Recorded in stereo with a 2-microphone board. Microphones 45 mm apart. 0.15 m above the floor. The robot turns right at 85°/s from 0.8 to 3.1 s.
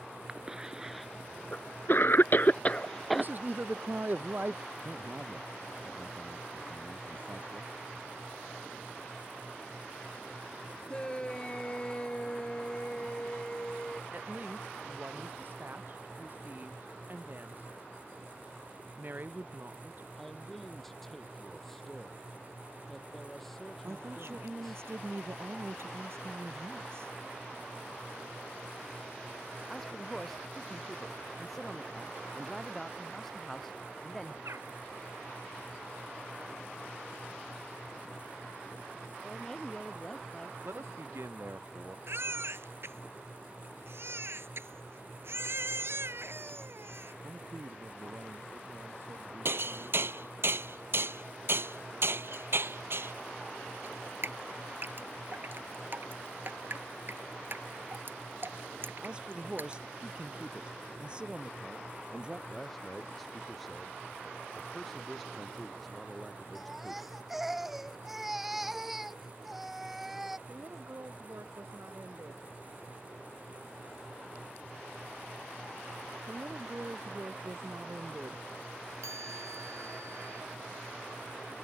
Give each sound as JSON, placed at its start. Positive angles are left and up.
{"t": 0.3, "sound": "a cough", "side_deg": -15}
{"t": 3.1, "sound": "a man speaking", "side_deg": -45}
{"t": 4.8, "sound": "a man speaking", "side_deg": -40}
{"t": 10.9, "sound": "a shout", "side_deg": 20}
{"t": 14.1, "sound": "a woman speaking", "side_deg": -45}
{"t": 20.2, "sound": "a man speaking", "side_deg": 5}
{"t": 23.8, "sound": "a woman speaking", "side_deg": -65}
{"t": 29.7, "sound": "a man speaking", "side_deg": 5}
{"t": 34.5, "sound": "a bird", "side_deg": -80}
{"t": 39.2, "sound": "a woman speaking", "side_deg": 10}
{"t": 40.6, "sound": "a man speaking", "side_deg": -60}
{"t": 42.1, "sound": "a baby crying", "side_deg": -65}
{"t": 47.2, "sound": "a man speaking", "side_deg": -70}
{"t": 49.5, "sound": "hammering", "side_deg": -60}
{"t": 53.8, "sound": "dripping", "side_deg": -50}
{"t": 59.0, "sound": "a man speaking", "side_deg": -20}
{"t": 62.5, "sound": "a man speaking", "side_deg": 0}
{"t": 66.5, "sound": "a baby crying", "side_deg": -5}
{"t": 70.5, "sound": "a woman speaking", "side_deg": -65}
{"t": 76.3, "sound": "a woman speaking", "side_deg": -65}
{"t": 79.0, "sound": "a chime", "side_deg": -85}